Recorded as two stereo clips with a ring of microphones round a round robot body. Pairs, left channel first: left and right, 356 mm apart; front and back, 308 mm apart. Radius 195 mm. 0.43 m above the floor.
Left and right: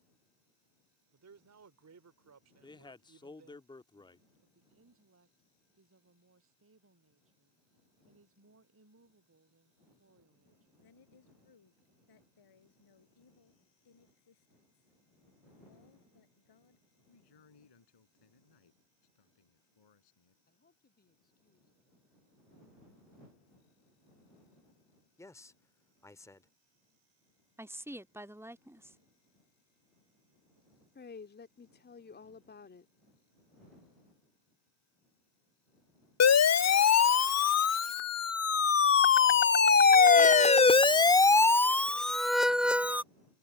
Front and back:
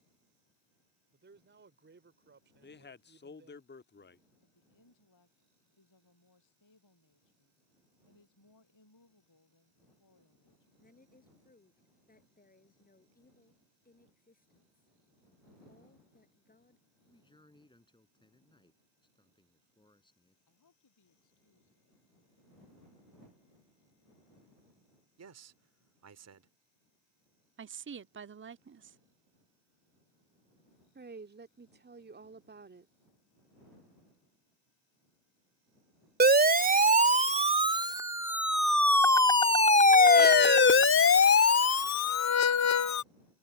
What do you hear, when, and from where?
1.1 s a man speaking: 125° right
2.6 s a man speaking: 20° left
4.4 s a woman speaking: 35° right
10.8 s a woman speaking: 60° left
17.1 s a man speaking: 75° left
20.5 s a man speaking: 25° left
25.2 s a man speaking: 170° left
27.6 s a woman speaking: 170° right
30.9 s a woman speaking: 140° left
36.2 s a siren: 125° left; by 43.0 s 5° right